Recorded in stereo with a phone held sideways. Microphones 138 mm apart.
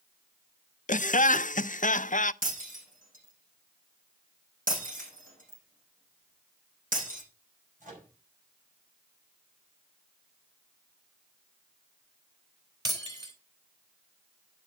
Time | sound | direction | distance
0.9 | laughter | 65° left (ahead or behind) | 0.5 m
2.4 | breaking glass | 75° right (ahead or behind) | 8 m
7.8 | a microwave | 70° right (ahead or behind) | 5 m
12.8 | breaking glass | 30° right (ahead or behind) | 3.5 m